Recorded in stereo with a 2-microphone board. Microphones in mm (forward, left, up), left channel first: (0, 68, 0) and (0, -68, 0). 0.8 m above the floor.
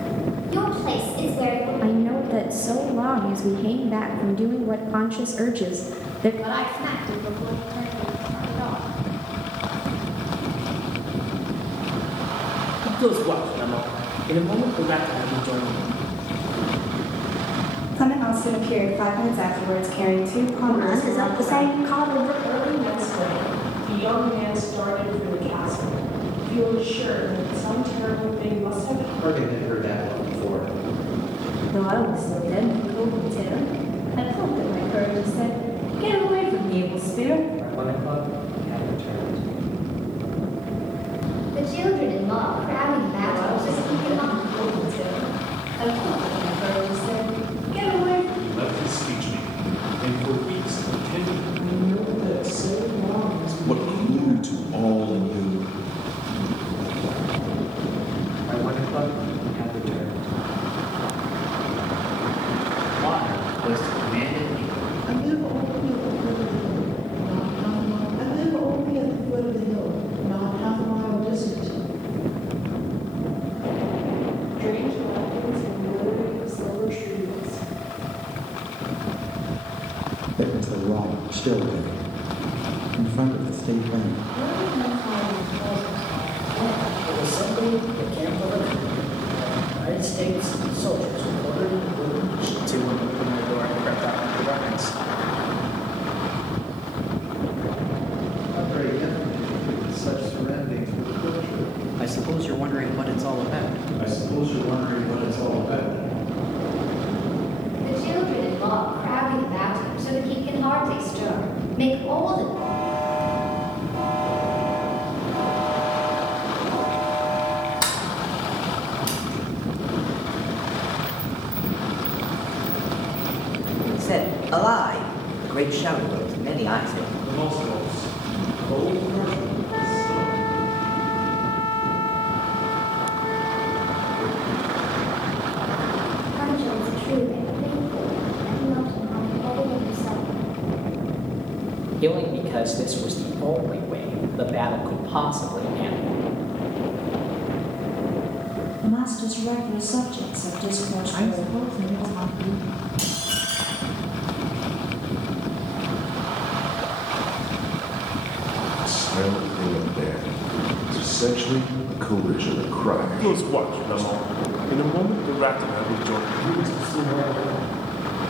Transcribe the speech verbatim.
Your place is where... I know that so long as we hang back from doing what conscience urges, that... But I smacked it before he turned it off. It does what, Memo? In a moment, we're back to have you join me. Clement Austin appeared five minutes afterwards carrying two palmers. Is that the same color? Early next day, the young man started for the castle, feeling sure that some terrible thing must have happened. Hardly had heard that one before. No, I was so dead and cold and terror. I felt that my courage said, "Get away from me, evil spirit." By one o'clock, he had returned. The children in law crowding about I was just keeping on cold and terror. I felt that my courage said, "Get away from me." Let his speech me, and for weeks continued. I know that so long as what glued to all in you. By one o'clock, he had returned. Honor was to command and lead. I live only at the foot of the hill, not half a mile. I live only at the foot of the hill, not half a mile distant. Strange lightnings and glittering silver trees. Bit into the rock, still there, in front of the state bank. It was simply the camp of the United States soldiers who ordered in the boom. Two women opened their door and crept out into the darkness. Not very different with such surroundings for the culture. I suppose you're wondering what it's all about. I suppose you're wondering what it's all about. The children in law crowding about him so that he can hardly stir. Make all the alive! A great shout arose, and many eyes were. The most of us. Old commercial. Conscience, true, and faithful, and he loved him on everything himself. Only because this was the only way the battle could possibly end. The master's regular subjects of discourse. I suppose it is not good. Essentially, a Coleridge and a cry. Close watch, Memo. In a moment, the rat will have you join.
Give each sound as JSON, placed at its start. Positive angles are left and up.
{"t": 0.5, "sound": "a woman speaking", "side_deg": 40, "distance_m": 3.5}
{"t": 1.8, "sound": "a woman speaking", "side_deg": -10, "distance_m": 0.6}
{"t": 6.4, "sound": "a woman speaking", "side_deg": -25, "distance_m": 1.6}
{"t": 12.8, "sound": "a man speaking", "side_deg": -35, "distance_m": 1.2}
{"t": 18.0, "sound": "a woman speaking", "side_deg": 40, "distance_m": 1.8}
{"t": 20.7, "sound": "a woman speaking", "side_deg": 25, "distance_m": 0.8}
{"t": 22.4, "sound": "a woman speaking", "side_deg": -70, "distance_m": 3.5}
{"t": 29.2, "sound": "a man speaking", "side_deg": 55, "distance_m": 3.0}
{"t": 31.7, "sound": "a woman speaking", "side_deg": 25, "distance_m": 1.2}
{"t": 37.6, "sound": "a man speaking", "side_deg": -25, "distance_m": 2.5}
{"t": 41.5, "sound": "a woman speaking", "side_deg": -5, "distance_m": 3.5}
{"t": 43.2, "sound": "a woman speaking", "side_deg": 0, "distance_m": 2.5}
{"t": 48.4, "sound": "a man speaking", "side_deg": -10, "distance_m": 2.5}
{"t": 51.6, "sound": "a woman speaking", "side_deg": -75, "distance_m": 2.5}
{"t": 53.6, "sound": "a man speaking", "side_deg": 55, "distance_m": 1.0}
{"t": 58.5, "sound": "a man speaking", "side_deg": 10, "distance_m": 1.6}
{"t": 63.0, "sound": "a man speaking", "side_deg": 0, "distance_m": 1.6}
{"t": 65.1, "sound": "a woman speaking", "side_deg": -5, "distance_m": 1.3}
{"t": 68.2, "sound": "a woman speaking", "side_deg": -5, "distance_m": 2.0}
{"t": 74.6, "sound": "a woman speaking", "side_deg": 65, "distance_m": 2.5}
{"t": 80.4, "sound": "a man speaking", "side_deg": -40, "distance_m": 1.0}
{"t": 84.3, "sound": "a woman speaking", "side_deg": 35, "distance_m": 2.5}
{"t": 87.1, "sound": "a man speaking", "side_deg": -15, "distance_m": 1.7}
{"t": 92.6, "sound": "a man speaking", "side_deg": 25, "distance_m": 0.7}
{"t": 98.5, "sound": "a man speaking", "side_deg": 65, "distance_m": 1.4}
{"t": 102.0, "sound": "a man speaking", "side_deg": 0, "distance_m": 0.6}
{"t": 104.0, "sound": "a man speaking", "side_deg": 50, "distance_m": 3.5}
{"t": 107.8, "sound": "a woman speaking", "side_deg": 70, "distance_m": 3.0}
{"t": 112.5, "sound": "a buzzer", "side_deg": -45, "distance_m": 3.5}
{"t": 117.8, "sound": "a sliding door", "side_deg": 35, "distance_m": 2.0}
{"t": 123.9, "sound": "a man speaking", "side_deg": 25, "distance_m": 0.9}
{"t": 127.2, "sound": "a man speaking", "side_deg": 65, "distance_m": 3.0}
{"t": 129.7, "sound": "a flute", "side_deg": 40, "distance_m": 0.7}
{"t": 136.4, "sound": "a woman speaking", "side_deg": 10, "distance_m": 2.5}
{"t": 142.0, "sound": "a man speaking", "side_deg": -10, "distance_m": 1.0}
{"t": 148.8, "sound": "a woman speaking", "side_deg": 45, "distance_m": 1.1}
{"t": 151.1, "sound": "a woman speaking", "side_deg": -25, "distance_m": 0.7}
{"t": 153.0, "sound": "dishes clattering", "side_deg": 50, "distance_m": 2.0}
{"t": 158.9, "sound": "a man speaking", "side_deg": 10, "distance_m": 0.7}
{"t": 163.0, "sound": "a man speaking", "side_deg": 40, "distance_m": 0.7}
{"t": 166.3, "sound": "a man speaking", "side_deg": 60, "distance_m": 2.5}